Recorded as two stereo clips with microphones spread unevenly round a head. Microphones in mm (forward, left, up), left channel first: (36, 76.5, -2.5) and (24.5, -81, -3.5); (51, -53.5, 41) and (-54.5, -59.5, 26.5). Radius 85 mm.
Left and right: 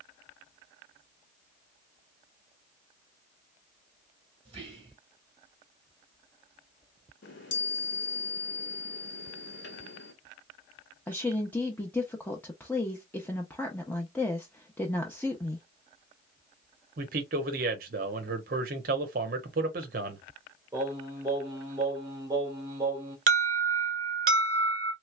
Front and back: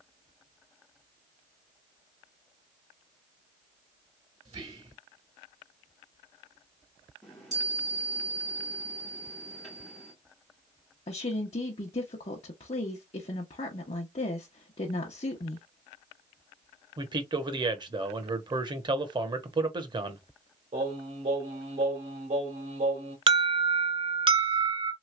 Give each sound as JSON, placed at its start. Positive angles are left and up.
{"t": 4.5, "sound": "whispering", "azimuth_deg": -155, "distance_m": 1.5}
{"t": 7.2, "sound": "a chime", "azimuth_deg": 90, "distance_m": 1.8}
{"t": 11.1, "sound": "a woman speaking", "azimuth_deg": 10, "distance_m": 0.6}
{"t": 17.0, "sound": "a man speaking", "azimuth_deg": -130, "distance_m": 0.8}
{"t": 20.7, "sound": "singing", "azimuth_deg": -170, "distance_m": 1.4}
{"t": 23.3, "sound": "an alarm", "azimuth_deg": -140, "distance_m": 1.6}